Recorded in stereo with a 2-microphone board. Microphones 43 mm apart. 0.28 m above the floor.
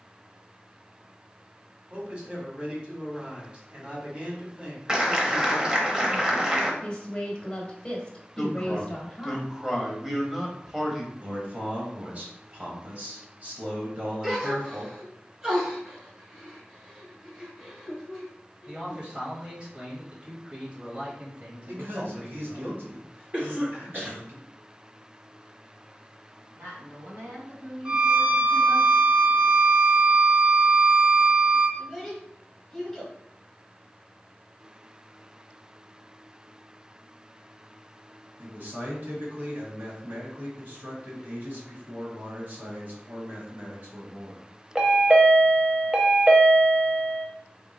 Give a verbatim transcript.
Hope is ever ready to arise, and I began to think. His suede-gloved fist he don't raised cry. on high. Don't cry. We are not parting. Lord Fawn was pompous, slow, dull, and careful. The author solemnly explained that the two creeds were alike in things. Because if he's guilty, is he actually guilty? Not knowing half of who you were for two months. You ready? Here we go. It was scientifically and mathematically constructed ages before modern science or mathematics were born.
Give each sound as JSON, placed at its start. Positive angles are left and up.
{"t": 1.9, "sound": "a man speaking", "side_deg": -30, "distance_m": 1.6}
{"t": 4.9, "sound": "a clap", "side_deg": -20, "distance_m": 0.7}
{"t": 6.8, "sound": "a woman speaking", "side_deg": 20, "distance_m": 1.1}
{"t": 8.4, "sound": "a man speaking", "side_deg": -5, "distance_m": 1.0}
{"t": 11.2, "sound": "a man speaking", "side_deg": -35, "distance_m": 1.5}
{"t": 14.2, "sound": "a gasp", "side_deg": -15, "distance_m": 1.4}
{"t": 18.6, "sound": "a man speaking", "side_deg": -25, "distance_m": 1.5}
{"t": 21.7, "sound": "a man speaking", "side_deg": -55, "distance_m": 1.9}
{"t": 23.3, "sound": "a cough", "side_deg": -35, "distance_m": 1.5}
{"t": 26.6, "sound": "a woman speaking", "side_deg": -50, "distance_m": 1.5}
{"t": 27.9, "sound": "a violin", "side_deg": -30, "distance_m": 0.7}
{"t": 31.8, "sound": "a child speaking", "side_deg": 10, "distance_m": 1.3}
{"t": 38.4, "sound": "a man speaking", "side_deg": -45, "distance_m": 1.8}
{"t": 44.8, "sound": "a chime", "side_deg": -20, "distance_m": 0.7}